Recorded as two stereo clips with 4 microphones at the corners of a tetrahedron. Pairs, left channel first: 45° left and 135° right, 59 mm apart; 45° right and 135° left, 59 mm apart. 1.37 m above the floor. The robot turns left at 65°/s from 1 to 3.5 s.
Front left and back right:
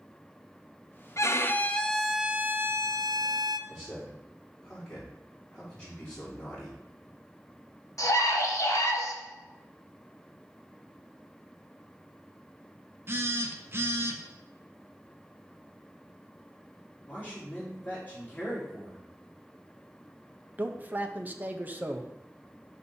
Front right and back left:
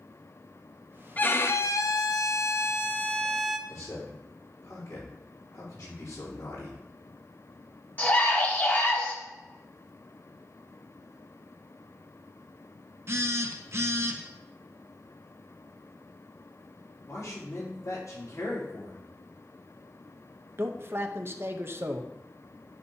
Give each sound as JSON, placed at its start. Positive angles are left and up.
{"t": 1.2, "sound": "a violin", "azimuth_deg": 15, "distance_m": 0.5}
{"t": 3.7, "sound": "a man speaking", "azimuth_deg": -30, "distance_m": 4.0}
{"t": 8.0, "sound": "a scream", "azimuth_deg": 15, "distance_m": 1.6}
{"t": 13.1, "sound": "a phone buzzing", "azimuth_deg": 175, "distance_m": 0.8}
{"t": 17.1, "sound": "a man speaking", "azimuth_deg": -15, "distance_m": 3.0}
{"t": 20.6, "sound": "a man speaking", "azimuth_deg": 170, "distance_m": 0.7}